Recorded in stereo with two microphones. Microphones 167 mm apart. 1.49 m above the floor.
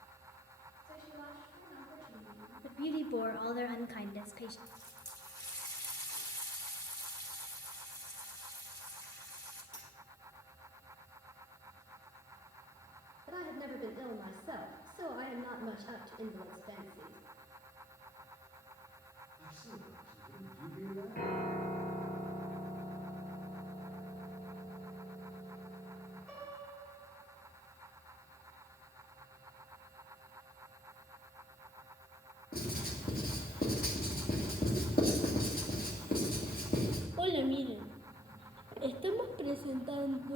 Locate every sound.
0.8 s a woman speaking: 60° left (ahead or behind), 8 m
2.6 s a woman speaking: 80° left, 1.0 m
4.7 s a running tap: 20° left (ahead or behind), 1.6 m
9.7 s a dropped coin: 25° left (ahead or behind), 3 m
13.3 s a woman speaking: 25° right (ahead or behind), 1.4 m
19.4 s a man speaking: 5° left (ahead or behind), 4 m
21.1 s a piano: 60° left (ahead or behind), 3.5 m
26.3 s a piano: 5° left (ahead or behind), 5 m
32.5 s writing: 60° left (ahead or behind), 2.5 m
37.2 s a child speaking: 30° right (ahead or behind), 0.8 m